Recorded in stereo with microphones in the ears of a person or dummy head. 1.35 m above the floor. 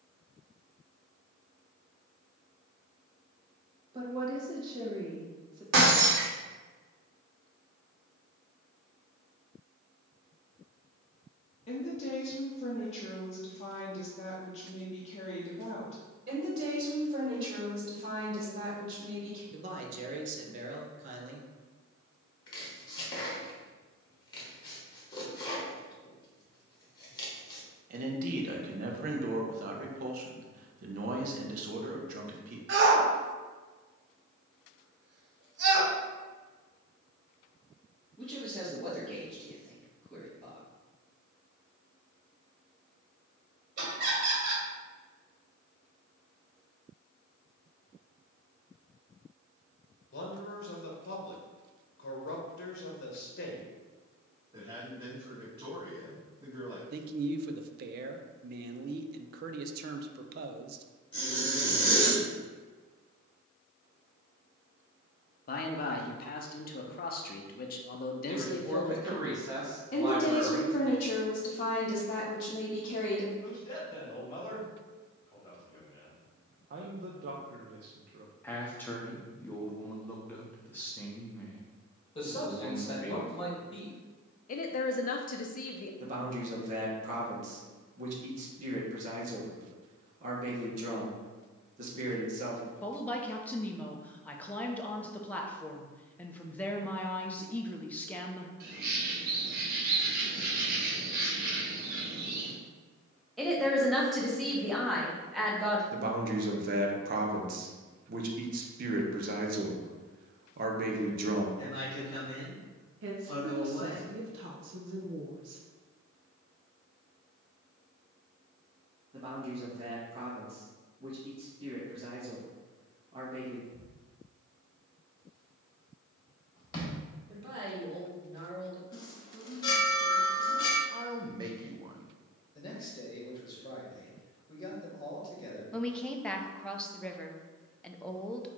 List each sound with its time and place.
3.9 s a woman speaking: 25° right (ahead or behind), 1.4 m
5.7 s breaking glass: 60° right (ahead or behind), 1.5 m
11.7 s a woman speaking: 30° left (ahead or behind), 0.7 m
16.3 s a woman speaking: 40° right (ahead or behind), 2 m
19.5 s a man speaking: 45° right (ahead or behind), 0.9 m
22.5 s chopping: 30° left (ahead or behind), 1.2 m
27.9 s a man speaking: 50° right (ahead or behind), 0.9 m
32.7 s a shout: 60° right (ahead or behind), 0.9 m
38.2 s a man speaking: 5° left (ahead or behind), 1.2 m
43.8 s laughter: 45° right (ahead or behind), 2.0 m
50.1 s a man speaking: 55° left (ahead or behind), 0.9 m
54.5 s a man speaking: 30° right (ahead or behind), 1.6 m
56.9 s a man speaking: 55° right (ahead or behind), 0.5 m
61.1 s a zipper: 25° left (ahead or behind), 1.9 m
65.5 s a man speaking: 45° left (ahead or behind), 0.6 m
68.3 s a woman speaking: 20° right (ahead or behind), 1.4 m
69.9 s a woman speaking: 45° left (ahead or behind), 0.8 m
73.4 s a man speaking: 25° left (ahead or behind), 1.6 m
76.7 s a man speaking: 50° right (ahead or behind), 0.6 m
78.4 s a man speaking: 5° left (ahead or behind), 0.9 m
82.2 s a man speaking: 25° left (ahead or behind), 1.4 m
84.5 s a woman speaking: 45° left (ahead or behind), 0.5 m
86.0 s a man speaking: 45° right (ahead or behind), 1.4 m
92.8 s a woman speaking: 10° left (ahead or behind), 0.6 m
98.6 s a bird: 55° right (ahead or behind), 1.3 m
103.4 s a woman speaking: centre (ahead or behind), 0.9 m
105.9 s a man speaking: 50° right (ahead or behind), 0.7 m
111.6 s a man speaking: 25° left (ahead or behind), 1.9 m
113.0 s a woman speaking: 70° right (ahead or behind), 0.8 m
119.1 s a man speaking: 30° right (ahead or behind), 1.4 m
123.7 s a thud: 30° left (ahead or behind), 1.4 m
127.3 s a woman speaking: 30° right (ahead or behind), 1.9 m
128.9 s a chime: 20° left (ahead or behind), 0.7 m
130.9 s a man speaking: 25° right (ahead or behind), 0.6 m
132.6 s a man speaking: 25° left (ahead or behind), 1.4 m
135.7 s a woman speaking: 10° left (ahead or behind), 0.5 m